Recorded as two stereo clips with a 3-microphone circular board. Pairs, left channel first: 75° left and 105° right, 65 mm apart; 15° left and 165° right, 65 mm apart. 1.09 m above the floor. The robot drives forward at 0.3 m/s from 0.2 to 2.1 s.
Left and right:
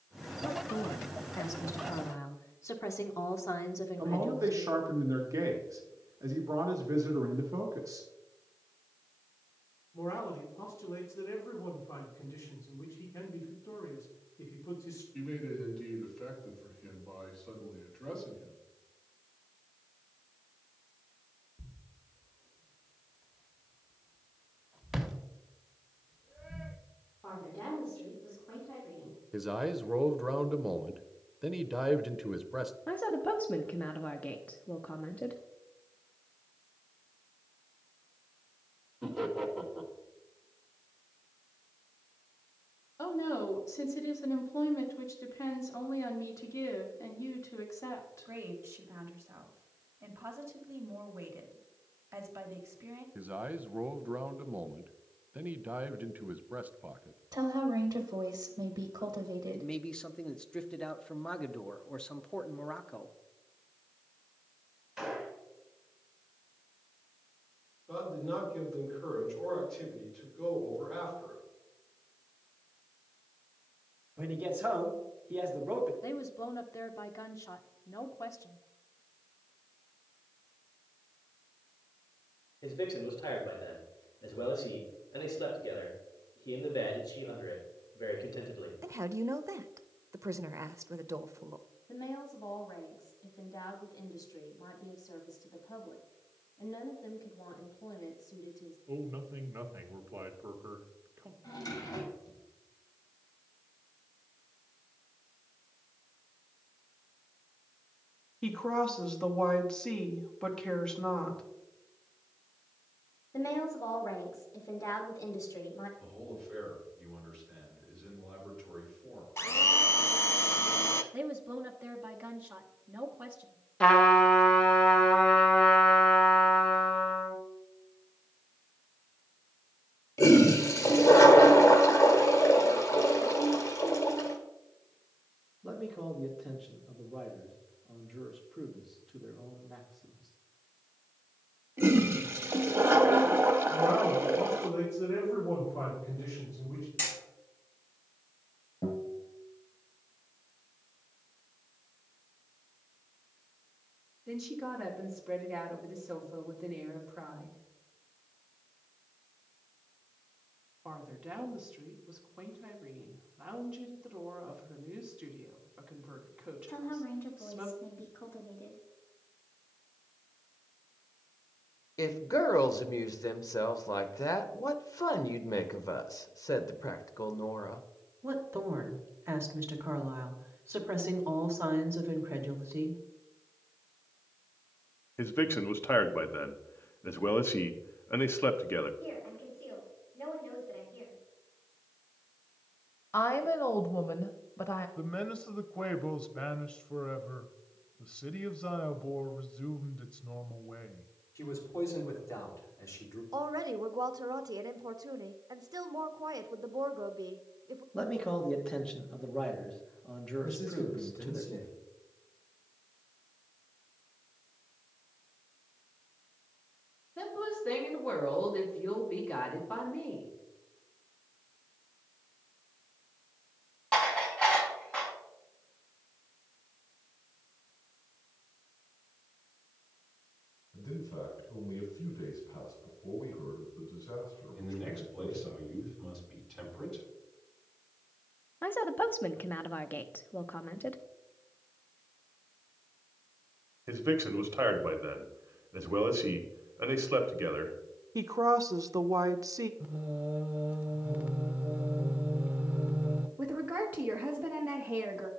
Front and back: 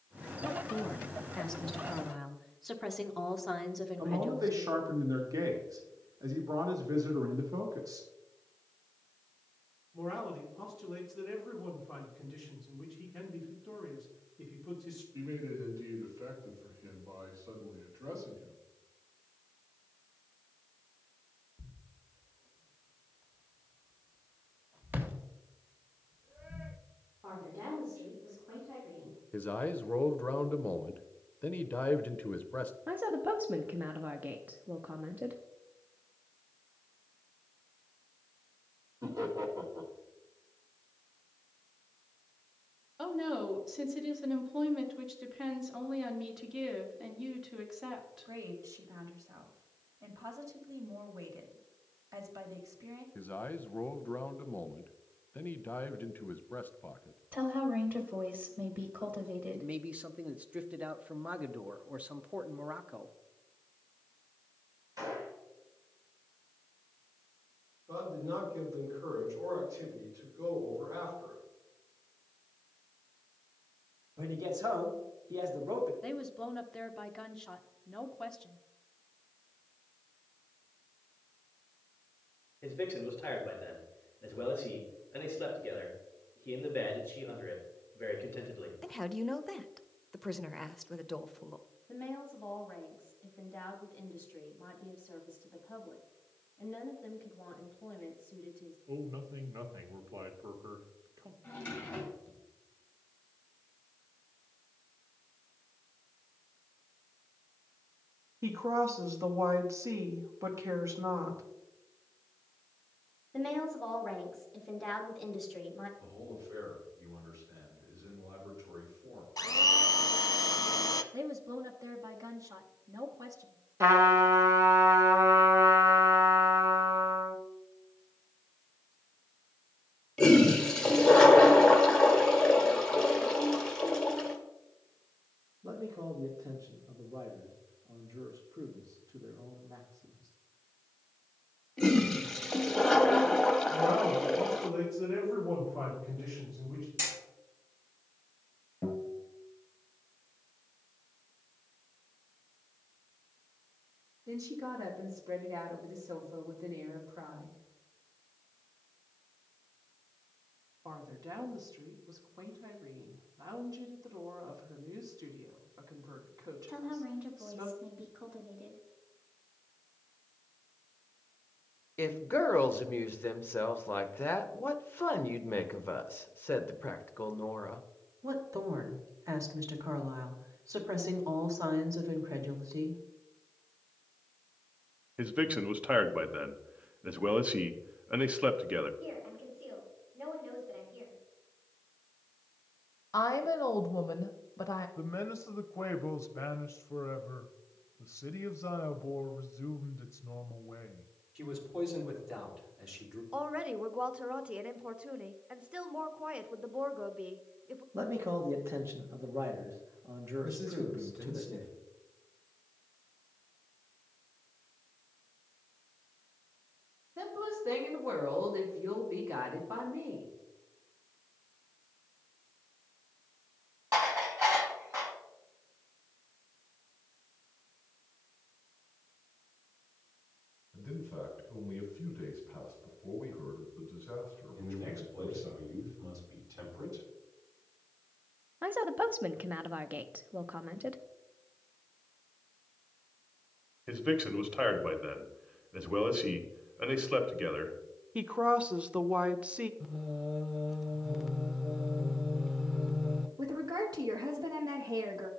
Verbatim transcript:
Sure, asked Mister Carlyle, suppressing all signs of The moment they incredulity. sharpened in their gaze, as he brought his visitor into focus. Morality postulates that everyone find conditions in which he can be victorious if he puts his. He made it indeed effective for him by suddenly addressing him. Farther down the street was quite Irene. His eyes roved round a moment, then he dived into his breast. I saw the postman come out of our gate, Will commented. Oh no, since it is an employment which depends only on me to give and you to accept. Grave, she found herself, and positively more weighted, as by the experience. His eyes roved round a moment, then he dived into his breast pocket. Tell how range of voice may be cultivated. It may be something that's drifted out from Mogador or some port in Morocco. God did not give them courage or activity to go over after it. When he gets home, he has the rope. They was blown up there by gunshot, no question. His vixen was tired by then, as well as he, and they slept together, he in the bed and she under it, very contentedly. And how do you know that? The prisoner asked with a doleful look. The males of all ranks, if endowed with industry, might be of service to the public, and none of them could want employment suited to his... Oh, nothing, nothing, replied Perker. Come. He crosses the wide sea, but cares not. The males of all ranks, if endowed with industry, might... The whole affair, you understand, is in laboratory form. They was blown up there by gunshot, no question. Let me call the attention of the writers on jurisprudence to their own maxims. Morality postulates that everyone find conditions in which... Then she got up and spread it out over the sofa with an air of pride. Farther down the street was quaint Irene, lounging at the door of her new studio, a converted coach. Tell how range of voice Smoke. may be cultivated. If girls amused themselves like that, what fun you'd make of us, said the practical Nora. What thorn? Asked Mister Carlyle, suppressing all signs of incredulity. His vixen was tired by then, as well as he, and they slept together. Here, I'm concealed. No one knows that I'm here. I'm an old woman, but I... The menace of the Quabos vanished forever. The city of Zyobor resumed its normal way. She was poisoned with doubt as she drew... Already were Gualterotti and Importuni, and still more quiet would the Borgo be. If... Let me call the attention of the writers on jurisprudence to the... Simplest thing in the world if you'll be guided by me. And in fact, only a few days passed before we heard of the disaster. In the next place, our youth must be temperate. I saw the postman come out of our gate, Will commented. His vixen was tired by then, as well as he, and they slept together. He crosses the wide sea. With regard to your husband and that hair girl...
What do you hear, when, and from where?
0.4 s a woman speaking: 75° left, 1.1 m; by 4.8 s 105° left, 1.1 m
4.0 s a man speaking: 140° right, 1.0 m
9.9 s a man speaking: 105° left, 1.7 m
15.1 s a man speaking: 155° left, 2.5 m
21.6 s a thud: straight behind, 0.9 m
27.2 s a woman speaking: 145° left, 4 m
29.3 s a man speaking: 25° right, 0.5 m
32.9 s a woman speaking: 140° left, 0.6 m
39.0 s laughter: 165° left, 1.8 m
43.0 s a woman speaking: 115° left, 1.6 m
48.2 s a woman speaking: 145° right, 1.4 m
53.1 s a man speaking: 40° right, 0.6 m
57.3 s a woman speaking: 105° right, 1.0 m
59.5 s a man speaking: 145° left, 0.6 m
65.0 s a gunshot: 170° left, 4.5 m
67.9 s a man speaking: 160° left, 4 m
74.2 s a man speaking: 165° right, 2 m
76.0 s a woman speaking: 95° left, 0.8 m
82.6 s a man speaking: 75° left, 4 m
88.8 s a woman speaking: 70° right, 0.6 m
91.9 s a woman speaking: 80° left, 2 m
98.9 s a man speaking: 145° right, 1.2 m
101.4 s a drawer: 85° left, 2.5 m
108.4 s a woman speaking: 155° left, 1.4 m
113.3 s a woman speaking: 105° left, 2.5 m
116.0 s a man speaking: 160° left, 4 m
119.4 s a blender: 30° left, 0.7 m
121.1 s a woman speaking: 165° right, 1.2 m
123.8 s a trumpet: 150° left, 1.0 m
130.2 s a toilet flushing: 90° left, 1.3 m
135.6 s a man speaking: 165° left, 1.7 m
141.8 s a toilet flushing: 65° right, 0.8 m
143.7 s a man speaking: 125° left, 4 m
147.0 s hammering: 140° left, 4.5 m
148.8 s a guitar: 70° left, 2.5 m
154.3 s a woman speaking: 175° left, 2.5 m
160.8 s a woman speaking: 175° right, 1.8 m
166.7 s a woman speaking: 130° left, 1.9 m
172.0 s a woman speaking: 70° left, 0.7 m
178.2 s a woman speaking: 145° right, 1.3 m
185.2 s a man speaking: 125° left, 0.7 m
189.0 s a woman speaking: 130° left, 3.5 m
193.1 s a woman speaking: 35° left, 0.6 m
195.0 s a man speaking: 10° left, 0.6 m
201.3 s a man speaking: 115° left, 3 m
203.3 s a woman speaking: 90° right, 0.6 m
207.9 s a man speaking: 155° left, 1.5 m
210.4 s a man speaking: 110° left, 4 m
217.2 s a woman speaking: 145° left, 1.9 m
223.9 s dishes clattering: 150° left, 4.5 m
230.7 s a man speaking: 90° left, 4.5 m
234.5 s a man speaking: 165° left, 5 m
238.6 s a woman speaking: 135° left, 0.6 m
243.9 s a man speaking: 95° right, 1.1 m
248.2 s a woman speaking: 95° right, 0.6 m
249.8 s singing: 80° right, 0.6 m
253.4 s a woman speaking: 165° right, 1.0 m